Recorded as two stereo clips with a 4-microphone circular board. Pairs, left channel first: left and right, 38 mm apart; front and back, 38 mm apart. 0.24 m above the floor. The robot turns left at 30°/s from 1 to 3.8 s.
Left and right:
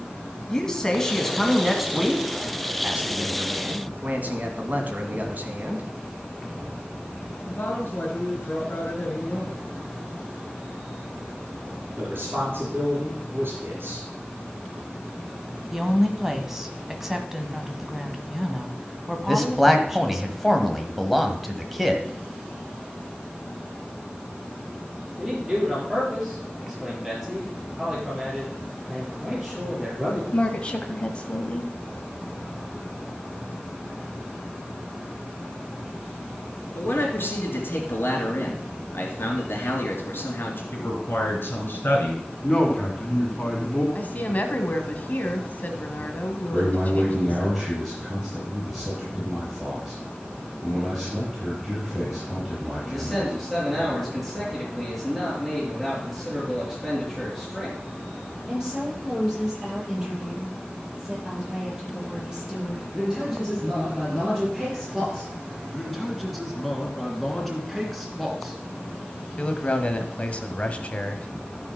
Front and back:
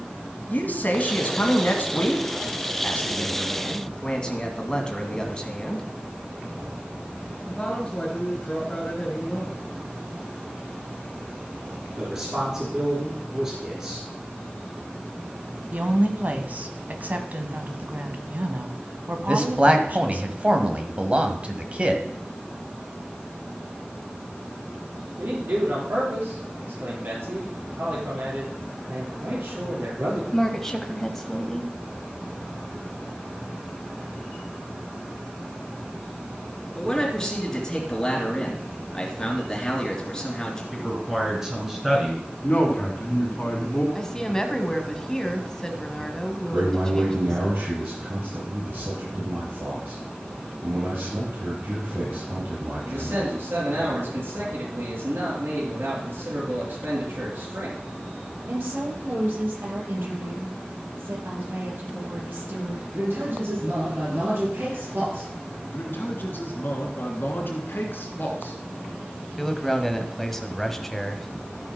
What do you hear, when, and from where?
0.5 s a man speaking: 20° left, 1.8 m; by 5.9 s 65° right, 1.8 m
7.5 s a woman speaking: 60° left, 3.5 m
12.0 s a man speaking: 125° right, 3 m
15.7 s a woman speaking: 165° right, 1.5 m
19.3 s a man speaking: 175° right, 1.4 m
25.2 s a man speaking: 170° right, 5.5 m
30.3 s a woman speaking: 70° left, 1.0 m
36.8 s a man speaking: 70° left, 3 m
40.7 s a man speaking: 100° left, 3 m
42.4 s a man speaking: 25° left, 2.5 m
44.0 s a woman speaking: 65° left, 1.4 m
46.5 s a man speaking: 170° right, 6.5 m
52.8 s a man speaking: 170° right, 5 m
58.5 s a woman speaking: 165° right, 5.5 m
62.9 s a man speaking: 160° right, 5.5 m
65.7 s a man speaking: 5° left, 2.5 m
69.4 s a man speaking: 70° left, 1.1 m